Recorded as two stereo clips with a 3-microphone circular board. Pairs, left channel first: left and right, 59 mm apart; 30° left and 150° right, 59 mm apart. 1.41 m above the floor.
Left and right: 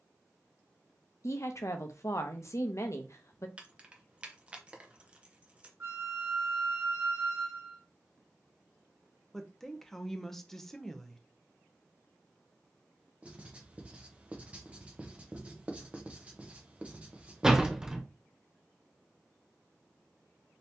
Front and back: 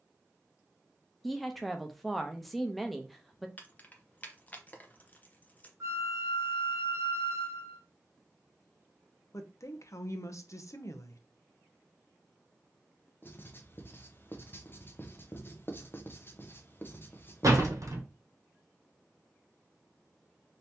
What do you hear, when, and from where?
1.2 s a woman speaking: 120° left, 0.6 m
3.6 s keys jangling: 25° right, 0.6 m
5.8 s a flute: 130° right, 1.5 m
9.3 s a woman speaking: 10° left, 0.6 m
13.2 s writing: 20° right, 0.6 m
17.4 s a door slam: 165° right, 0.9 m